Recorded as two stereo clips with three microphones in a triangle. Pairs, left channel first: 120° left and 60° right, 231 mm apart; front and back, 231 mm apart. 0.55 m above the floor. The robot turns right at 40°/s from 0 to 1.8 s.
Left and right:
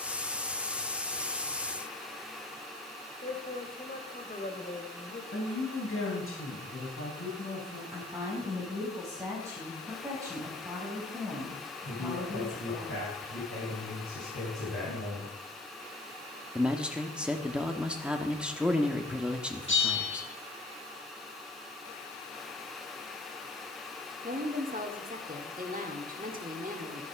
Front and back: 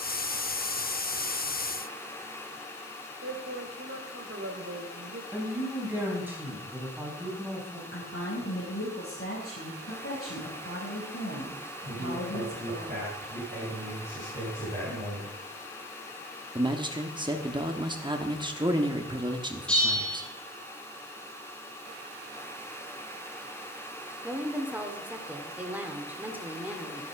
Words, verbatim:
A new guarantee that if I give no I find in the legal statute perfection of bodily form. The magistrate said the dog must have an extraordinary predilection for fighters. Knowing themselves accepted, they lounged mentally mannerly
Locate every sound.
3.2 s a man speaking: 175° left, 2 m
5.3 s a woman speaking: 100° left, 3.5 m
7.9 s a woman speaking: 20° left, 4 m
11.8 s a man speaking: 130° left, 4.5 m
16.6 s a man speaking: 140° right, 1.2 m
19.7 s a bell: 85° left, 7 m
24.2 s a woman speaking: 100° right, 1.8 m